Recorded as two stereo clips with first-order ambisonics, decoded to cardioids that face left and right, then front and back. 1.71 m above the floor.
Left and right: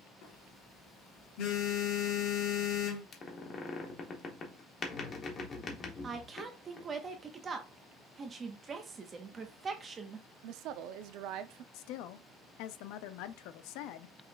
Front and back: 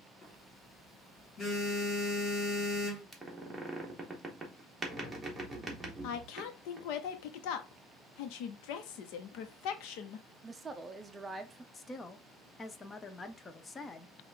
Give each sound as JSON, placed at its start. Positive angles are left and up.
{"t": 0.2, "sound": "a phone buzzing", "azimuth_deg": 70, "distance_m": 3.0}
{"t": 3.1, "sound": "a squeak", "azimuth_deg": 110, "distance_m": 0.9}
{"t": 6.0, "sound": "a woman speaking", "azimuth_deg": -20, "distance_m": 0.9}
{"t": 10.4, "sound": "a woman speaking", "azimuth_deg": -105, "distance_m": 0.5}
{"t": 11.7, "sound": "a woman speaking", "azimuth_deg": 75, "distance_m": 0.5}